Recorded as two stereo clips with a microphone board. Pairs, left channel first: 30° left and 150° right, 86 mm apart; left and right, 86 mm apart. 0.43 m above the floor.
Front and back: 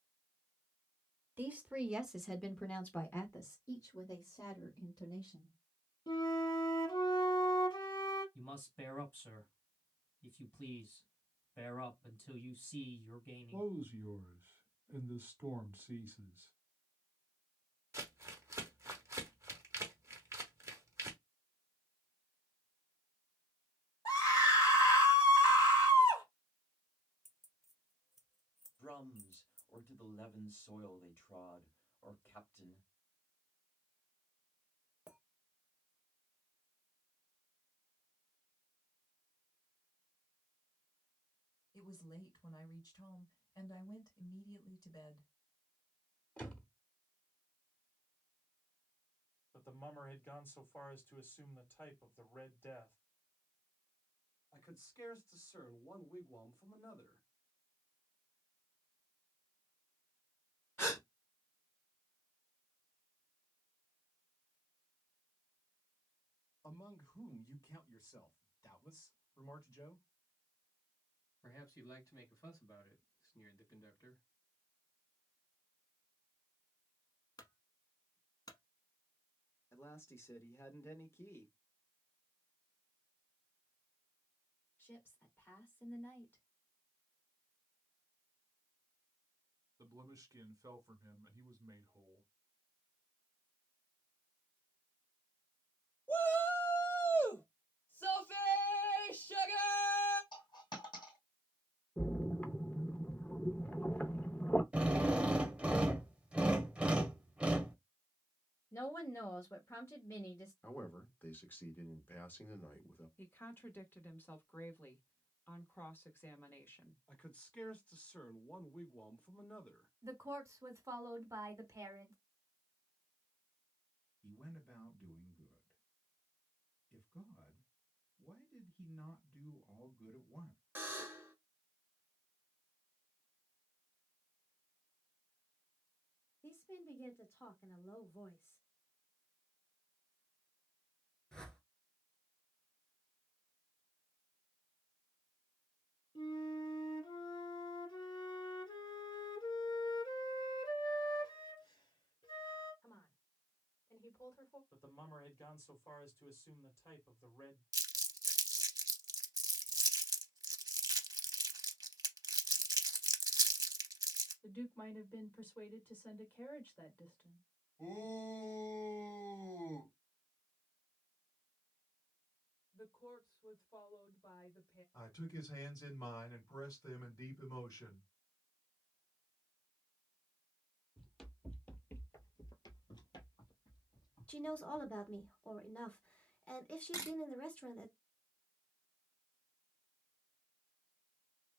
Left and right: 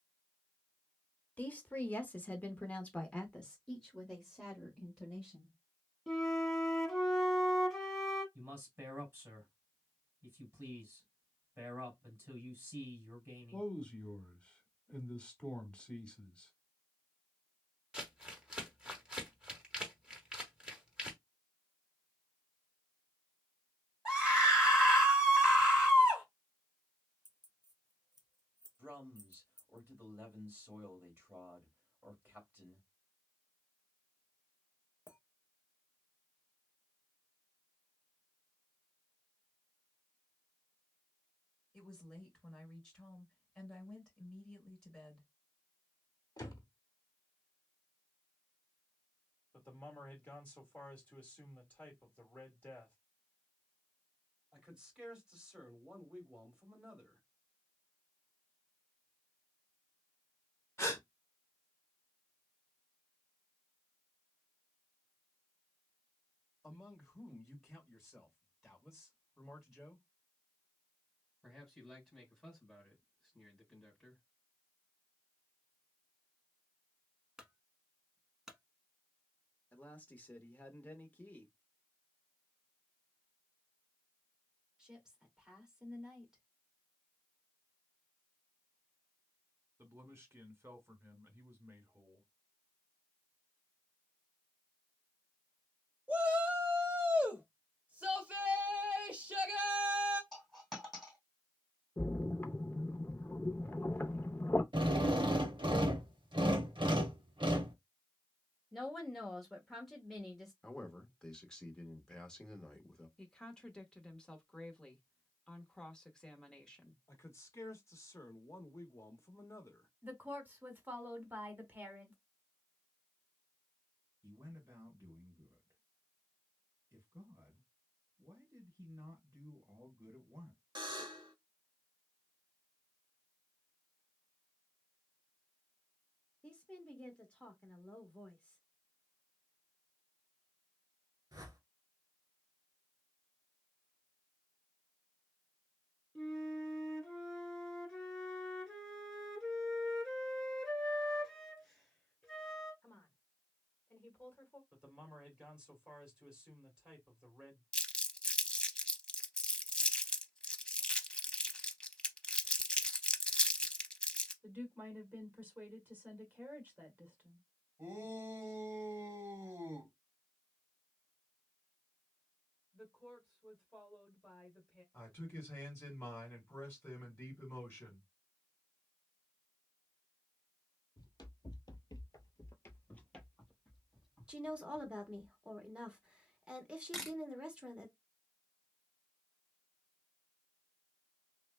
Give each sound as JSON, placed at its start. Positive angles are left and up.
{"t": 1.4, "sound": "a woman speaking", "azimuth_deg": 150, "distance_m": 1.0}
{"t": 6.1, "sound": "a flute", "azimuth_deg": 0, "distance_m": 0.9}
{"t": 8.3, "sound": "a man speaking", "azimuth_deg": -30, "distance_m": 2.5}
{"t": 13.5, "sound": "a man speaking", "azimuth_deg": 160, "distance_m": 1.2}
{"t": 17.9, "sound": "crumpling", "azimuth_deg": -160, "distance_m": 1.0}
{"t": 24.1, "sound": "a scream", "azimuth_deg": -10, "distance_m": 2.0}
{"t": 27.2, "sound": "keys jangling", "azimuth_deg": -65, "distance_m": 0.9}
{"t": 28.8, "sound": "a man speaking", "azimuth_deg": -30, "distance_m": 1.8}
{"t": 35.1, "sound": "a clink", "azimuth_deg": 130, "distance_m": 0.7}
{"t": 41.7, "sound": "a woman speaking", "azimuth_deg": 10, "distance_m": 2.0}
{"t": 46.4, "sound": "a door slam", "azimuth_deg": 100, "distance_m": 1.1}
{"t": 49.5, "sound": "a man speaking", "azimuth_deg": 45, "distance_m": 1.5}
{"t": 54.5, "sound": "a man speaking", "azimuth_deg": -10, "distance_m": 2.0}
{"t": 60.8, "sound": "a gasp", "azimuth_deg": 65, "distance_m": 1.5}
{"t": 66.6, "sound": "a man speaking", "azimuth_deg": 0, "distance_m": 1.8}
{"t": 71.4, "sound": "a man speaking", "azimuth_deg": 10, "distance_m": 2.0}
{"t": 77.4, "sound": "a clunk", "azimuth_deg": -10, "distance_m": 0.7}
{"t": 79.7, "sound": "a man speaking", "azimuth_deg": 40, "distance_m": 0.9}
{"t": 84.8, "sound": "a woman speaking", "azimuth_deg": -15, "distance_m": 1.6}
{"t": 89.8, "sound": "a man speaking", "azimuth_deg": -135, "distance_m": 1.0}
{"t": 96.1, "sound": "a shout", "azimuth_deg": -25, "distance_m": 1.7}
{"t": 100.3, "sound": "a dropped coin", "azimuth_deg": 0, "distance_m": 2.0}
{"t": 102.0, "sound": "a splash", "azimuth_deg": 75, "distance_m": 0.6}
{"t": 104.7, "sound": "a drill", "azimuth_deg": -75, "distance_m": 0.6}
{"t": 108.7, "sound": "a woman speaking", "azimuth_deg": 0, "distance_m": 0.9}
{"t": 110.6, "sound": "a man speaking", "azimuth_deg": 20, "distance_m": 0.9}
{"t": 113.2, "sound": "a woman speaking", "azimuth_deg": 20, "distance_m": 0.8}
{"t": 117.1, "sound": "a man speaking", "azimuth_deg": 95, "distance_m": 1.0}
{"t": 120.0, "sound": "a woman speaking", "azimuth_deg": -140, "distance_m": 1.1}
{"t": 124.2, "sound": "a man speaking", "azimuth_deg": -45, "distance_m": 1.6}
{"t": 130.8, "sound": "a buzzer", "azimuth_deg": -85, "distance_m": 0.8}
{"t": 136.4, "sound": "a woman speaking", "azimuth_deg": 30, "distance_m": 1.1}
{"t": 141.3, "sound": "a whoosh", "azimuth_deg": -50, "distance_m": 0.9}
{"t": 146.2, "sound": "a flute", "azimuth_deg": 5, "distance_m": 1.2}
{"t": 152.8, "sound": "a woman speaking", "azimuth_deg": 40, "distance_m": 1.3}
{"t": 154.7, "sound": "a man speaking", "azimuth_deg": -15, "distance_m": 2.0}
{"t": 157.7, "sound": "crumpling", "azimuth_deg": 170, "distance_m": 0.5}
{"t": 164.4, "sound": "a woman speaking", "azimuth_deg": -30, "distance_m": 1.5}
{"t": 167.8, "sound": "a shout", "azimuth_deg": -35, "distance_m": 2.0}
{"t": 172.7, "sound": "a woman speaking", "azimuth_deg": 15, "distance_m": 1.4}
{"t": 174.9, "sound": "a man speaking", "azimuth_deg": 25, "distance_m": 1.7}
{"t": 181.0, "sound": "running footsteps", "azimuth_deg": 120, "distance_m": 0.9}
{"t": 184.3, "sound": "a woman speaking", "azimuth_deg": -25, "distance_m": 0.9}
{"t": 186.9, "sound": "a camera shutter", "azimuth_deg": 5, "distance_m": 1.0}